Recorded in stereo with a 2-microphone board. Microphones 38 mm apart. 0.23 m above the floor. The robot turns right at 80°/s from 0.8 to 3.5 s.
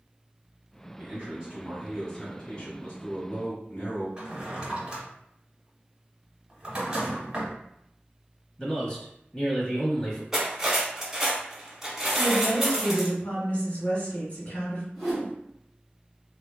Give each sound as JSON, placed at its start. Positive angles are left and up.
{"t": 1.0, "sound": "a man speaking", "azimuth_deg": -75, "distance_m": 1.7}
{"t": 4.2, "sound": "a drawer", "side_deg": -25, "distance_m": 0.8}
{"t": 8.6, "sound": "a man speaking", "side_deg": 20, "distance_m": 1.0}
{"t": 10.3, "sound": "cutlery clinking", "side_deg": -10, "distance_m": 1.0}
{"t": 12.2, "sound": "a woman speaking", "side_deg": 35, "distance_m": 1.5}
{"t": 14.9, "sound": "a whoosh", "side_deg": 5, "distance_m": 1.6}